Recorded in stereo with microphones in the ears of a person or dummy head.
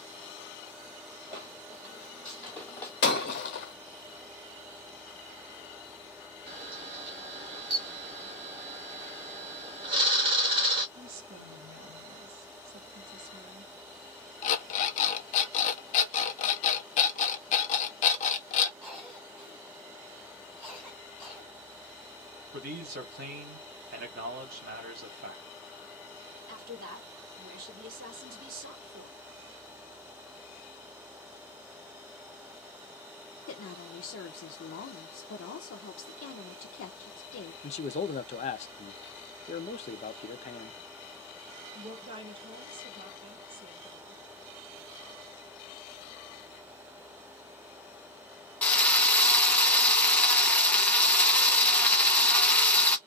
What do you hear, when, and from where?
1.3 s footsteps: 20° right (ahead or behind), 1.5 m; by 2.9 s 15° left (ahead or behind), 1.6 m
3.0 s breaking glass: 55° left (ahead or behind), 1.3 m
6.5 s a camera shutter: 25° right (ahead or behind), 0.8 m
10.9 s a woman speaking: 55° right (ahead or behind), 1.4 m
14.4 s an alarm clock: 40° left (ahead or behind), 0.7 m
18.8 s a cough: 5° right (ahead or behind), 1.0 m
22.5 s a man speaking: 45° right (ahead or behind), 0.9 m
26.5 s a woman speaking: 50° right (ahead or behind), 1.2 m
33.5 s a woman speaking: 60° left (ahead or behind), 0.6 m
37.6 s a man speaking: 25° left (ahead or behind), 0.5 m
41.8 s a woman speaking: 30° right (ahead or behind), 0.6 m
48.6 s a drill: 5° left (ahead or behind), 0.6 m